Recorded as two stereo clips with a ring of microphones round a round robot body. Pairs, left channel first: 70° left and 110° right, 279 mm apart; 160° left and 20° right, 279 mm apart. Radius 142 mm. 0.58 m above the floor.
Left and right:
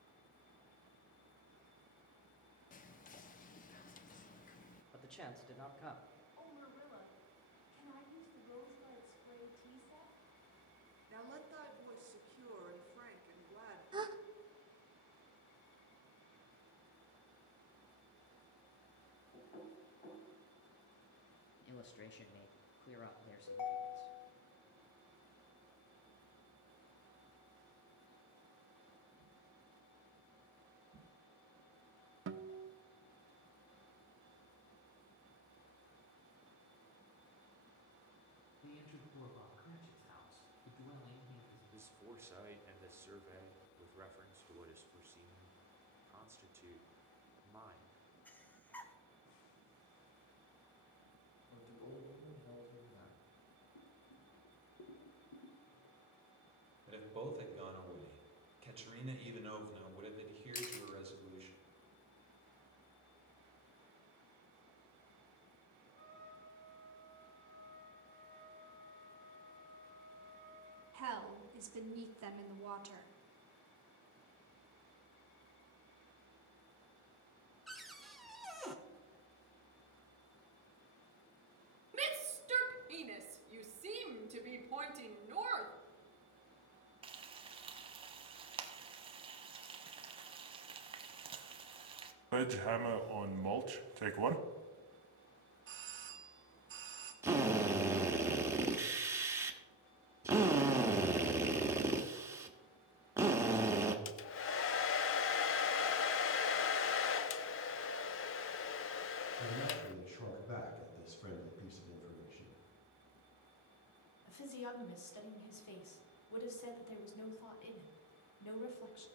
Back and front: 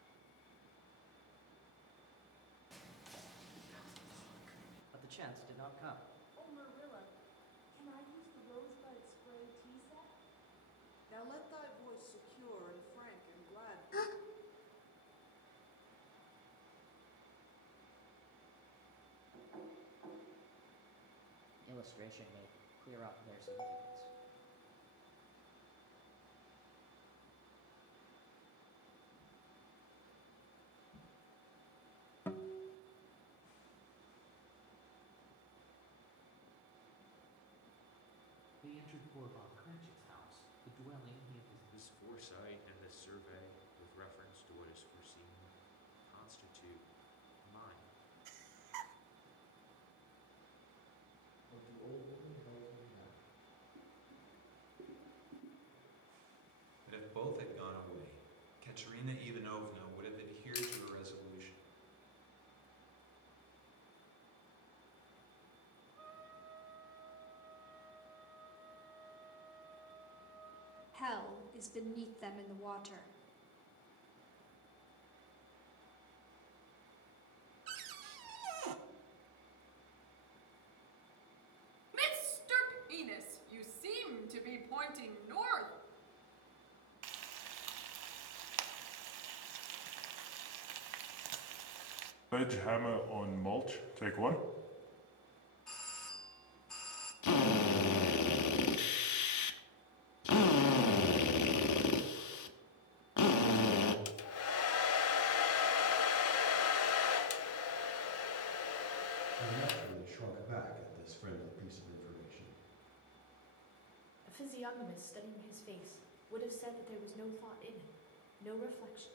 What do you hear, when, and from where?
2.7 s whispering: 70° left, 0.6 m
4.9 s a man speaking: 20° right, 1.7 m
6.4 s a woman speaking: 75° left, 3 m
11.1 s a woman speaking: 140° right, 1.3 m
13.9 s a gasp: 175° right, 0.7 m
19.3 s knocking: straight ahead, 3 m
21.6 s a man speaking: 50° left, 0.8 m
23.5 s a ringtone: 80° left, 1.1 m
29.2 s a whoosh: 105° left, 5.5 m
32.3 s a guitar: 125° right, 0.6 m
38.6 s a man speaking: 65° left, 1.6 m
41.7 s a man speaking: 170° left, 1.3 m
48.2 s breathing: 15° right, 0.6 m
51.5 s a man speaking: 100° left, 3.5 m
53.8 s boiling: 35° left, 1.0 m
56.9 s a man speaking: 45° right, 2.5 m
60.5 s a camera shutter: 125° left, 1.4 m
65.9 s a trumpet: 55° right, 2.5 m
70.9 s a woman speaking: 115° right, 1.3 m
77.7 s a cupboard door: 20° right, 1.0 m
81.9 s a shout: 45° right, 1.4 m
87.0 s frying: 40° right, 0.8 m
92.3 s hammering: 115° right, 0.9 m
95.7 s a doorbell: 115° right, 1.3 m
97.2 s a drill: 165° left, 0.9 m
104.0 s a hair dryer: 115° left, 0.5 m
109.4 s a man speaking: 40° left, 4.5 m
114.2 s a woman speaking: 75° left, 2.5 m